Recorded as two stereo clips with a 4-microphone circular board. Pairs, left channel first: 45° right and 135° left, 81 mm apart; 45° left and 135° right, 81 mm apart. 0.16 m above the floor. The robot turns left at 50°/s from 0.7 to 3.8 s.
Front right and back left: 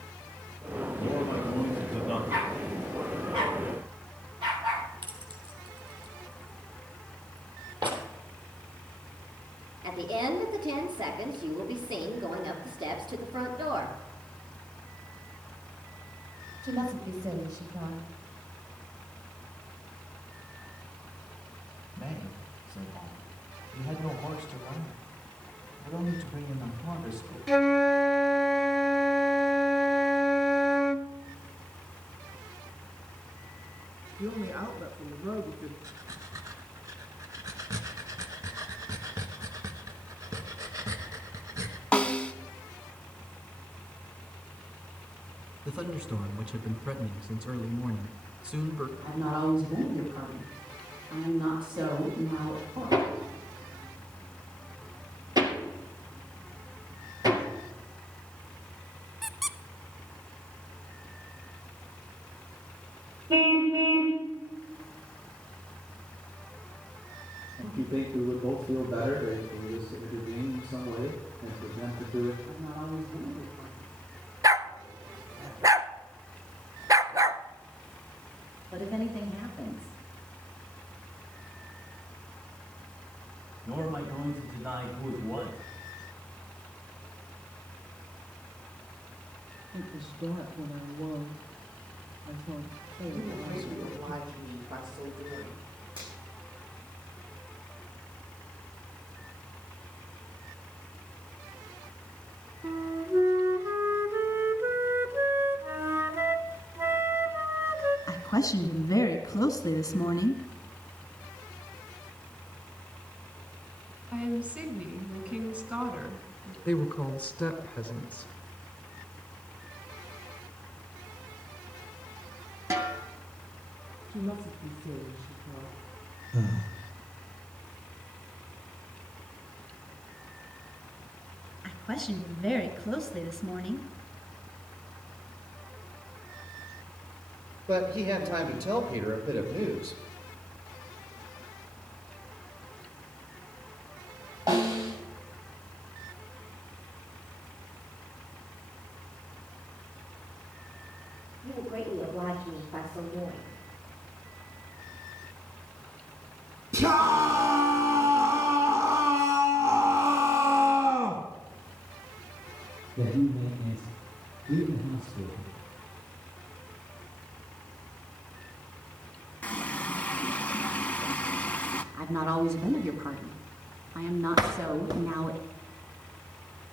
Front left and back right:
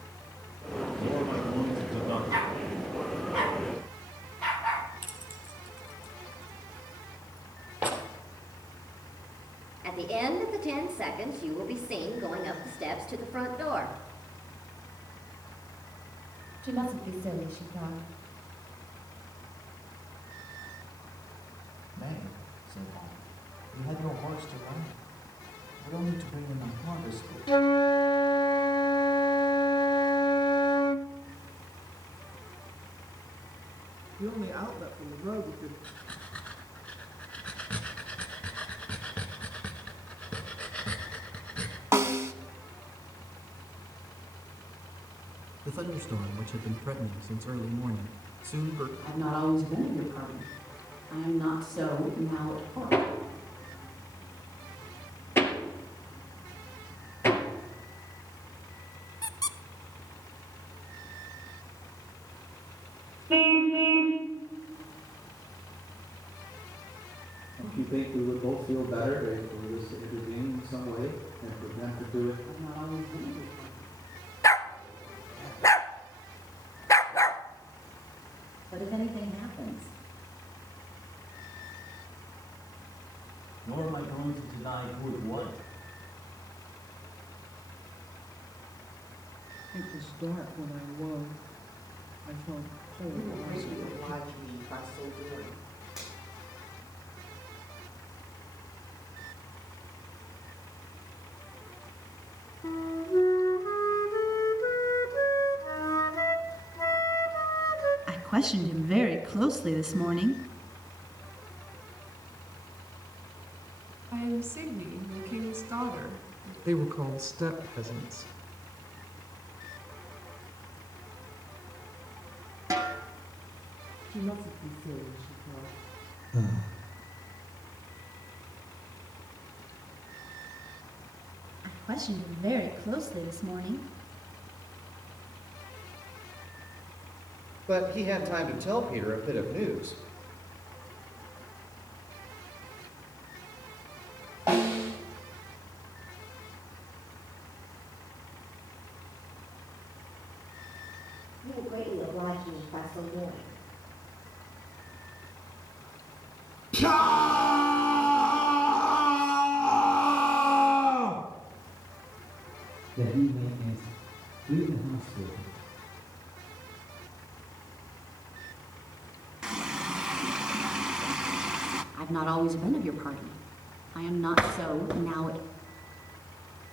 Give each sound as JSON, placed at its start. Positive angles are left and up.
{"t": 1.0, "sound": "a man speaking", "azimuth_deg": -75, "distance_m": 4.0}
{"t": 2.3, "sound": "a dog barking", "azimuth_deg": -160, "distance_m": 9.0}
{"t": 5.0, "sound": "keys jangling", "azimuth_deg": 160, "distance_m": 3.0}
{"t": 9.8, "sound": "a woman speaking", "azimuth_deg": 150, "distance_m": 3.5}
{"t": 16.6, "sound": "a woman speaking", "azimuth_deg": 165, "distance_m": 4.5}
{"t": 22.0, "sound": "a man speaking", "azimuth_deg": 65, "distance_m": 5.5}
{"t": 27.5, "sound": "a flute", "azimuth_deg": 45, "distance_m": 0.6}
{"t": 34.2, "sound": "a woman speaking", "azimuth_deg": -175, "distance_m": 2.5}
{"t": 35.8, "sound": "breathing", "azimuth_deg": 115, "distance_m": 1.4}
{"t": 41.9, "sound": "a snare drum", "azimuth_deg": -110, "distance_m": 0.7}
{"t": 45.6, "sound": "a man speaking", "azimuth_deg": -160, "distance_m": 1.6}
{"t": 49.0, "sound": "a woman speaking", "azimuth_deg": 130, "distance_m": 7.5}
{"t": 52.9, "sound": "hammering", "azimuth_deg": 105, "distance_m": 3.0}
{"t": 59.2, "sound": "a squeak", "azimuth_deg": 50, "distance_m": 0.6}
{"t": 63.3, "sound": "a car horn", "azimuth_deg": 155, "distance_m": 6.0}
{"t": 67.6, "sound": "a man speaking", "azimuth_deg": 110, "distance_m": 5.0}
{"t": 72.4, "sound": "a woman speaking", "azimuth_deg": 150, "distance_m": 5.0}
{"t": 74.4, "sound": "a dog barking", "azimuth_deg": 95, "distance_m": 0.6}
{"t": 78.7, "sound": "a woman speaking", "azimuth_deg": 95, "distance_m": 9.0}
{"t": 83.7, "sound": "a man speaking", "azimuth_deg": 70, "distance_m": 8.5}
{"t": 89.7, "sound": "a woman speaking", "azimuth_deg": 140, "distance_m": 3.0}
{"t": 93.1, "sound": "a woman speaking", "azimuth_deg": 120, "distance_m": 7.5}
{"t": 96.0, "sound": "a finger snap", "azimuth_deg": 140, "distance_m": 9.5}
{"t": 102.6, "sound": "a flute", "azimuth_deg": 80, "distance_m": 1.0}
{"t": 108.1, "sound": "a woman speaking", "azimuth_deg": -50, "distance_m": 1.7}
{"t": 114.1, "sound": "a woman speaking", "azimuth_deg": -165, "distance_m": 1.8}
{"t": 116.7, "sound": "a woman speaking", "azimuth_deg": -105, "distance_m": 1.1}
{"t": 122.7, "sound": "a snare drum", "azimuth_deg": 180, "distance_m": 2.5}
{"t": 124.1, "sound": "a woman speaking", "azimuth_deg": 105, "distance_m": 3.0}
{"t": 126.3, "sound": "breathing", "azimuth_deg": 80, "distance_m": 2.0}
{"t": 131.6, "sound": "a woman speaking", "azimuth_deg": -145, "distance_m": 1.3}
{"t": 137.7, "sound": "a man speaking", "azimuth_deg": 165, "distance_m": 3.5}
{"t": 144.5, "sound": "a snare drum", "azimuth_deg": 160, "distance_m": 7.5}
{"t": 151.4, "sound": "a woman speaking", "azimuth_deg": 80, "distance_m": 7.0}
{"t": 156.7, "sound": "a scream", "azimuth_deg": 110, "distance_m": 1.7}
{"t": 163.0, "sound": "a man speaking", "azimuth_deg": 170, "distance_m": 5.5}
{"t": 169.4, "sound": "a running tap", "azimuth_deg": -75, "distance_m": 0.7}
{"t": 171.9, "sound": "a woman speaking", "azimuth_deg": 130, "distance_m": 1.7}
{"t": 174.4, "sound": "a door slam", "azimuth_deg": 150, "distance_m": 1.8}